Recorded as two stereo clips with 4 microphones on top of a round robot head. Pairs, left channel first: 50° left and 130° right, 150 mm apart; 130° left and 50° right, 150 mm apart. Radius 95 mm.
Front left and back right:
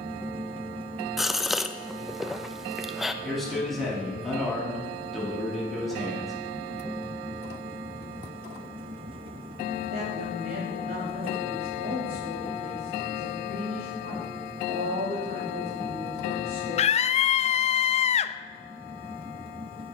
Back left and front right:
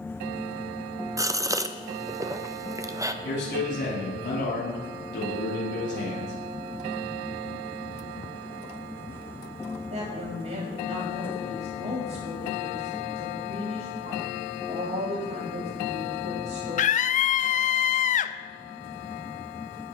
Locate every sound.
1.2 s a gasp: 40° right, 0.9 m
3.2 s a man speaking: 140° left, 7.5 m
9.9 s a woman speaking: 90° right, 5 m
16.8 s a scream: 95° left, 0.6 m